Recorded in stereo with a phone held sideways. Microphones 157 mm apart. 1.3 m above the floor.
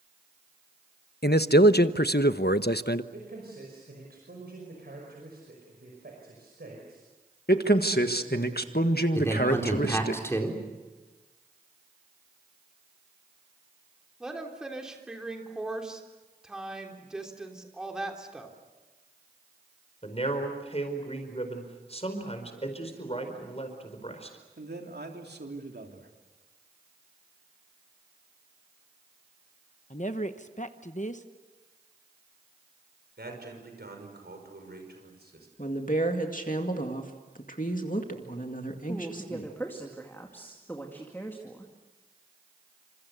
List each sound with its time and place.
1.2 s a man speaking: 80° left, 0.9 m
3.1 s a man speaking: 75° right (ahead or behind), 5.5 m
7.5 s a man speaking: 75° left (ahead or behind), 1.6 m
9.2 s a man speaking: 15° left (ahead or behind), 4 m
14.2 s a woman speaking: 5° right (ahead or behind), 3.5 m
20.0 s a man speaking: 40° left (ahead or behind), 4.5 m
24.6 s a man speaking: 85° right, 3 m
29.9 s a woman speaking: 50° left (ahead or behind), 0.9 m
33.2 s a man speaking: 85° right, 6 m
35.6 s a woman speaking: 55° left (ahead or behind), 2 m
38.9 s a woman speaking: 15° left (ahead or behind), 2.5 m